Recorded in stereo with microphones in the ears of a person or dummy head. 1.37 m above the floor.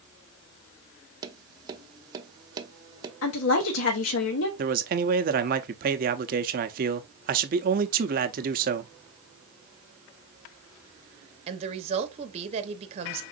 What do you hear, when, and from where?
1.2 s tapping: 25° right (ahead or behind), 0.7 m
3.2 s a woman speaking: 75° left (ahead or behind), 0.9 m
4.6 s a man speaking: 45° right (ahead or behind), 0.6 m
11.5 s a woman speaking: 35° right (ahead or behind), 0.9 m